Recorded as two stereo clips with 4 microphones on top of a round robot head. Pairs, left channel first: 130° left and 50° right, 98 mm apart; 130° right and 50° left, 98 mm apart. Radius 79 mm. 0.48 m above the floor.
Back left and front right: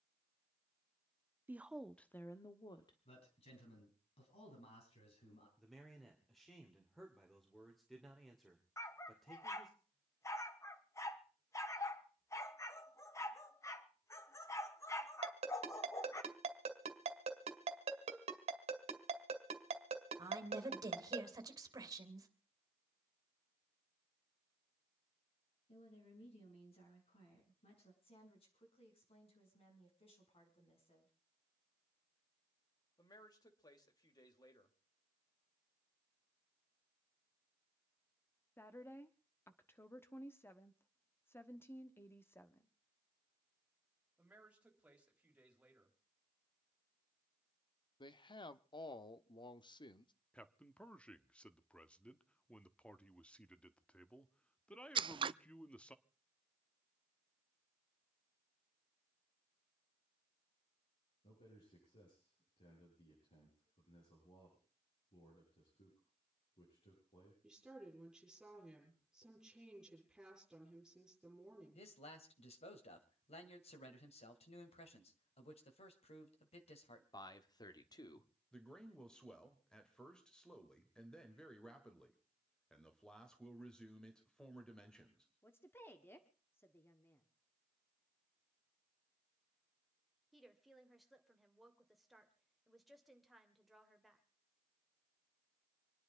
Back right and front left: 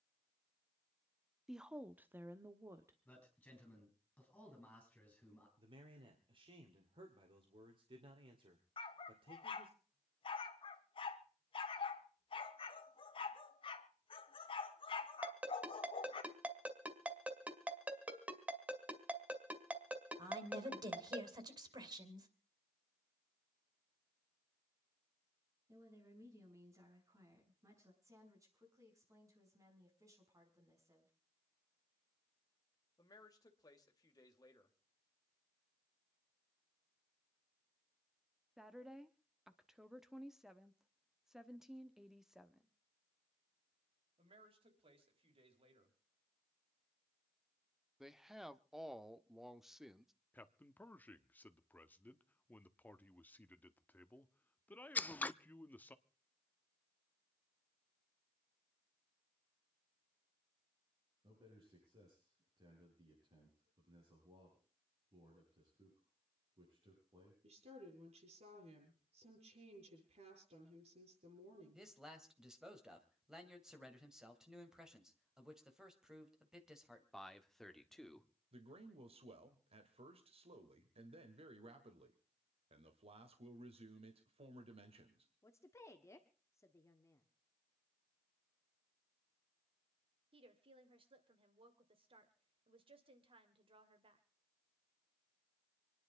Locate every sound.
1.5 s a woman speaking: 30° right, 0.9 m; by 3.0 s 105° left, 1.4 m
3.0 s a man speaking: 150° left, 8.5 m
5.6 s a man speaking: 45° left, 2.5 m
8.8 s a dog barking: 165° right, 1.3 m
15.2 s a ringtone: 30° right, 2.0 m
20.2 s a woman speaking: 5° left, 2.5 m
25.7 s a woman speaking: 110° left, 7 m
28.0 s a woman speaking: 105° left, 6.5 m
33.0 s a man speaking: straight behind, 2.5 m
38.6 s a woman speaking: 125° left, 1.2 m
44.2 s a man speaking: 30° left, 3.5 m
48.0 s a man speaking: 135° left, 1.0 m
50.3 s a man speaking: 170° right, 1.1 m
55.0 s scissors: 60° right, 0.5 m
61.2 s a man speaking: 100° left, 9 m
67.4 s a woman speaking: 35° left, 8 m
71.8 s a man speaking: 135° left, 2.5 m
77.1 s a man speaking: 140° left, 1.6 m
78.5 s a man speaking: 50° left, 1.9 m
85.4 s a woman speaking: 175° right, 1.6 m
90.3 s a woman speaking: 40° left, 2.5 m